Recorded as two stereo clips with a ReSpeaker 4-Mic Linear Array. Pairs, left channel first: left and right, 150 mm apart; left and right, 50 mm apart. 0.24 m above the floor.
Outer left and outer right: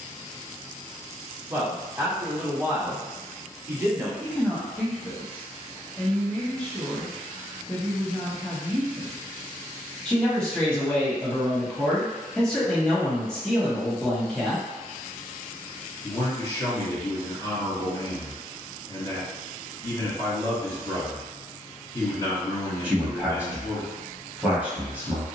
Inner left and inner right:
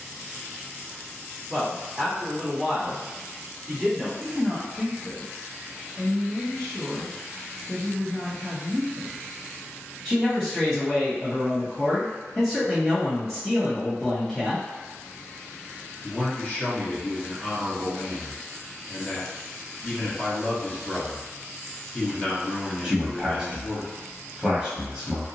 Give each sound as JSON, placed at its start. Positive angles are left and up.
{"t": 1.5, "sound": "a man speaking", "side_deg": -20, "distance_m": 1.3}
{"t": 4.2, "sound": "a woman speaking", "side_deg": 10, "distance_m": 0.9}
{"t": 10.1, "sound": "a man speaking", "side_deg": 5, "distance_m": 1.1}
{"t": 16.0, "sound": "a man speaking", "side_deg": 25, "distance_m": 1.6}
{"t": 22.8, "sound": "a man speaking", "side_deg": -10, "distance_m": 1.0}